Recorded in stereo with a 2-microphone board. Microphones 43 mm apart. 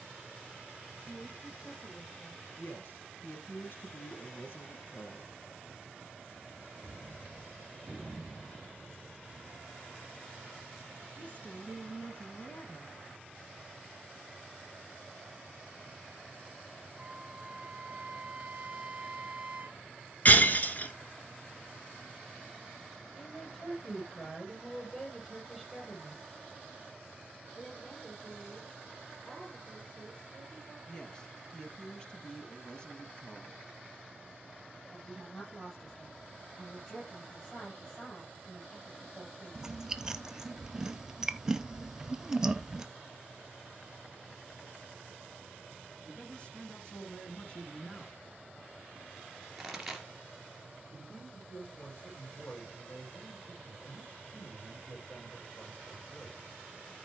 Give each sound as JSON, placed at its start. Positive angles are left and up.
{"t": 1.1, "sound": "a woman speaking", "side_deg": 5, "distance_m": 7.0}
{"t": 2.6, "sound": "a woman speaking", "side_deg": 55, "distance_m": 2.5}
{"t": 6.8, "sound": "a gunshot", "side_deg": 30, "distance_m": 7.5}
{"t": 11.2, "sound": "a woman speaking", "side_deg": 40, "distance_m": 2.0}
{"t": 17.0, "sound": "a trumpet", "side_deg": -30, "distance_m": 1.2}
{"t": 20.2, "sound": "breaking glass", "side_deg": 40, "distance_m": 1.1}
{"t": 23.1, "sound": "a woman speaking", "side_deg": 15, "distance_m": 5.0}
{"t": 27.6, "sound": "a woman speaking", "side_deg": 25, "distance_m": 5.5}
{"t": 30.9, "sound": "a woman speaking", "side_deg": 20, "distance_m": 1.1}
{"t": 34.9, "sound": "a woman speaking", "side_deg": 15, "distance_m": 5.5}
{"t": 39.5, "sound": "chewing", "side_deg": -10, "distance_m": 0.6}
{"t": 46.1, "sound": "a man speaking", "side_deg": 20, "distance_m": 1.4}
{"t": 49.6, "sound": "a pop", "side_deg": -5, "distance_m": 2.0}
{"t": 50.9, "sound": "a man speaking", "side_deg": 45, "distance_m": 6.0}